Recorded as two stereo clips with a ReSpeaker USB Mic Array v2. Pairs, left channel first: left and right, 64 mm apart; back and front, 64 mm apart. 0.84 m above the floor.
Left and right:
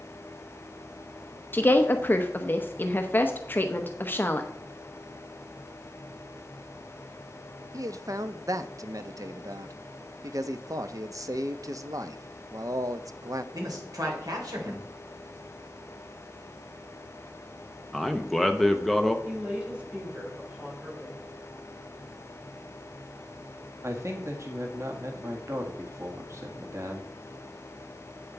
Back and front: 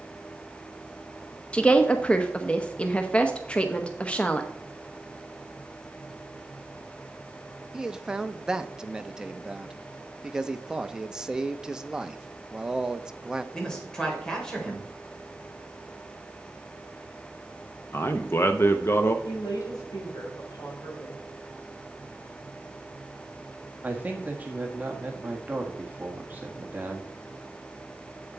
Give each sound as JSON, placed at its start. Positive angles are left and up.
{"t": 1.5, "sound": "a woman speaking", "azimuth_deg": 120, "distance_m": 0.7}
{"t": 7.7, "sound": "a man speaking", "azimuth_deg": -80, "distance_m": 0.6}
{"t": 13.5, "sound": "a man speaking", "azimuth_deg": -100, "distance_m": 3.5}
{"t": 17.9, "sound": "a man speaking", "azimuth_deg": 175, "distance_m": 0.6}
{"t": 19.2, "sound": "a woman speaking", "azimuth_deg": -160, "distance_m": 4.0}
{"t": 23.8, "sound": "a man speaking", "azimuth_deg": -60, "distance_m": 1.5}